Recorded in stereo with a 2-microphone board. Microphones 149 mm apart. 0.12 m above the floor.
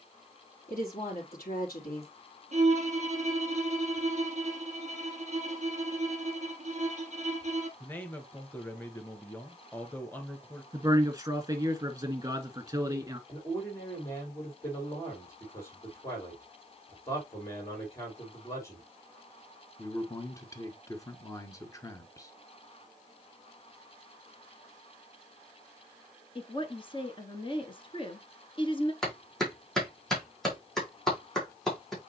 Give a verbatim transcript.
It is one of the tragedies. The name of Pont-Remy de Morbihan, although unrecorded. The burning of straw figures representing gods of fertility and... An ordinary man would have been alarmed because of the twilight. A thoughtful man on account of the bludgeon. We were going to take different lines of traps. If what you say of Aimée is true, it is...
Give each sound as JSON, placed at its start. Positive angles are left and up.
{"t": 0.7, "sound": "a woman speaking", "side_deg": 70, "distance_m": 4.0}
{"t": 2.5, "sound": "a violin", "side_deg": -50, "distance_m": 1.2}
{"t": 7.8, "sound": "a man speaking", "side_deg": 10, "distance_m": 1.5}
{"t": 10.7, "sound": "a man speaking", "side_deg": -20, "distance_m": 1.6}
{"t": 13.3, "sound": "a man speaking", "side_deg": 20, "distance_m": 5.0}
{"t": 19.8, "sound": "a man speaking", "side_deg": 20, "distance_m": 1.4}
{"t": 26.4, "sound": "a woman speaking", "side_deg": 35, "distance_m": 1.3}
{"t": 29.0, "sound": "a clap", "side_deg": 0, "distance_m": 5.0}